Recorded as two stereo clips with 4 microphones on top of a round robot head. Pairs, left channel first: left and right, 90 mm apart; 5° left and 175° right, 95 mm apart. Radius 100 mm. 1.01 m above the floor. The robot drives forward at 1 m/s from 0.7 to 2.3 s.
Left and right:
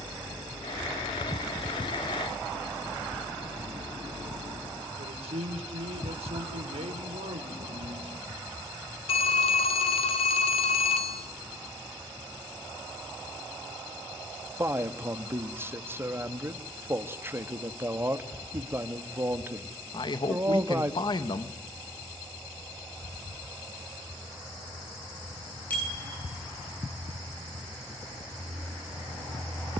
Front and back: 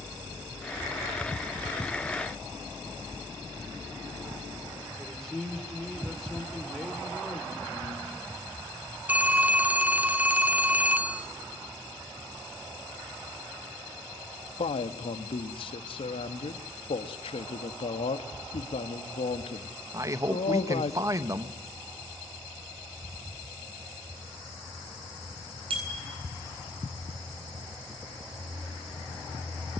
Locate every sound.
5.0 s a man speaking: 80° right, 4 m
9.1 s a phone ringing: 115° left, 2 m
14.6 s a man speaking: 25° right, 1.6 m
19.9 s a man speaking: 130° left, 1.3 m
25.7 s a bicycle bell: 165° left, 9 m